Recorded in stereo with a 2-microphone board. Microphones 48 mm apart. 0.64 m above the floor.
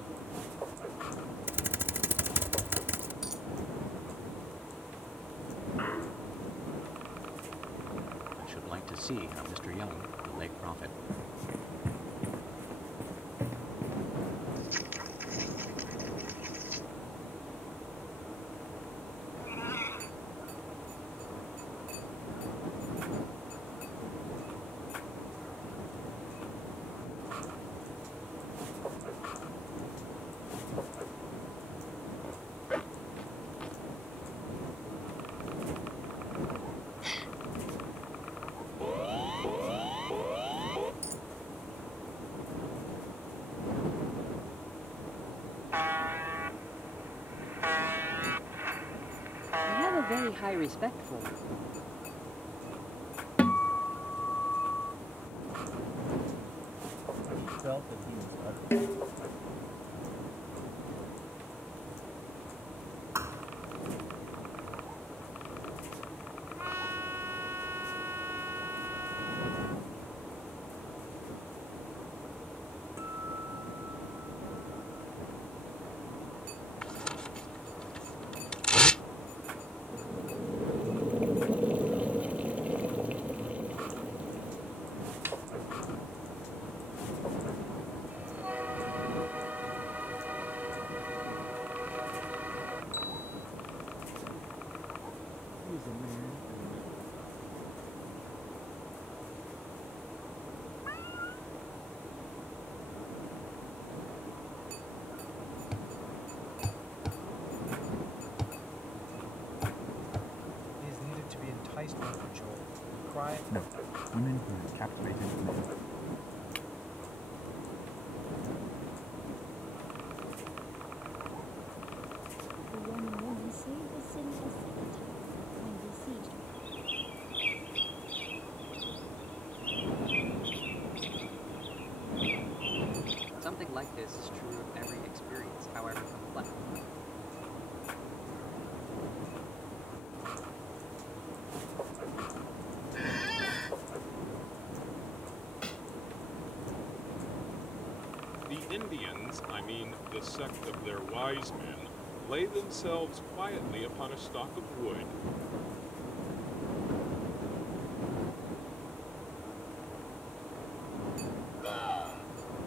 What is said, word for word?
I should like to see how Mister Young, the late prophet, very high respect for it. He felt that he was utterly. No, women who captivated men. The young woman saved the sinless city when besieged. Something like this is true of every experience, however complex. The Indians, I mean the sect of their wise men, lay themselves quietly upon a stalk of wood.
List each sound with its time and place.
1.5 s typing on a keyboard: 50° right (ahead or behind)
3.2 s a dropped coin: 10° right (ahead or behind)
5.8 s a clunk: 40° left (ahead or behind)
8.4 s a man speaking: 25° right (ahead or behind)
11.1 s running footsteps: 45° right (ahead or behind); by 14.4 s 60° right (ahead or behind)
14.6 s scissors: 50° right (ahead or behind)
19.4 s a cat meowing: 60° left (ahead or behind)
32.2 s a zipper: 20° left (ahead or behind)
37.0 s a gasp: 5° right (ahead or behind)
38.8 s a siren: 15° right (ahead or behind); by 40.9 s 20° right (ahead or behind)
41.0 s a dropped coin: 70° right (ahead or behind)
45.7 s a buzzer: 55° right (ahead or behind)
49.7 s a man speaking: 15° right (ahead or behind)
53.4 s a guitar: 30° left (ahead or behind)
57.4 s a man speaking: 60° right (ahead or behind)
58.7 s a snare drum: 60° left (ahead or behind)
63.1 s a thud: 80° right
66.6 s a trumpet: 65° right (ahead or behind)
73.0 s a guitar: 65° right (ahead or behind)
76.8 s tearing paper: 20° left (ahead or behind)
79.9 s boiling: 30° right (ahead or behind)
85.2 s a snare drum: 55° right (ahead or behind)
88.1 s a bell: 40° right (ahead or behind)
92.9 s a bell: 65° right (ahead or behind)
95.6 s a man speaking: 10° right (ahead or behind)
100.8 s a cat meowing: 70° left (ahead or behind)
105.7 s a thud: 10° right (ahead or behind)
110.8 s a man speaking: 20° right (ahead or behind)
113.5 s a man speaking: 70° left (ahead or behind)
116.5 s breaking glass: 30° left (ahead or behind)
122.7 s a woman speaking: 15° right (ahead or behind)
126.5 s a bird: 30° left (ahead or behind)
133.4 s a man speaking: 25° right (ahead or behind)
142.9 s a squeak: 10° left (ahead or behind)
145.6 s a snare drum: 25° left (ahead or behind)
148.4 s a man speaking: centre (ahead or behind)
161.6 s a scream: 20° left (ahead or behind)